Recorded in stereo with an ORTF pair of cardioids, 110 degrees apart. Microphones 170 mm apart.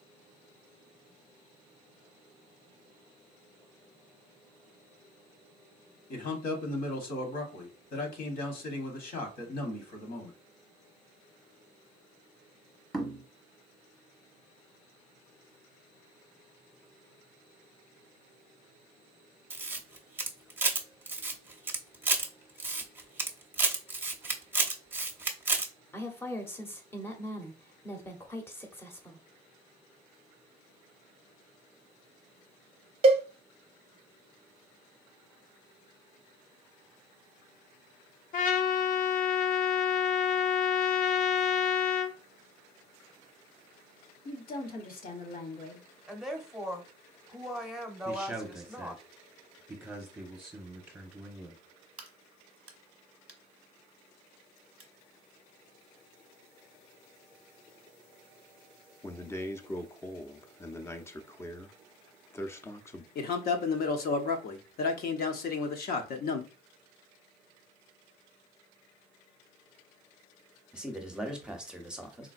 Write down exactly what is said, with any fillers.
It humped up in the middle so abruptly that I came down sitting with a shock that numbed me for the moment. I have fired since in that manner and have been quite successful. You don't understand the language. And therefore, who I am thou askest not. Because they will soon return to England. When the days grow cold and the nights are clear, their stalks of... It humped up in the middle so abruptly that I came down sitting with a shock that numbed... I see that his letters passed through this office.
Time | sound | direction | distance
6.1 | a man speaking | 65° left | 1.2 m
12.9 | knocking | straight ahead | 1.0 m
19.5 | a camera shutter | 10° right | 0.7 m
25.9 | a woman speaking | 15° left | 0.8 m
33.0 | a cowbell | 35° right | 0.6 m
38.3 | a trumpet | 55° left | 0.5 m
44.2 | a woman speaking | 60° left | 1.2 m
46.1 | a woman speaking | 5° right | 0.9 m
48.0 | a man speaking | 10° right | 1.1 m
52.0 | a crack | 10° right | 1.1 m
59.0 | a man speaking | 15° left | 0.6 m
63.1 | a man speaking | 60° left | 0.8 m
70.7 | a man speaking | 5° right | 0.7 m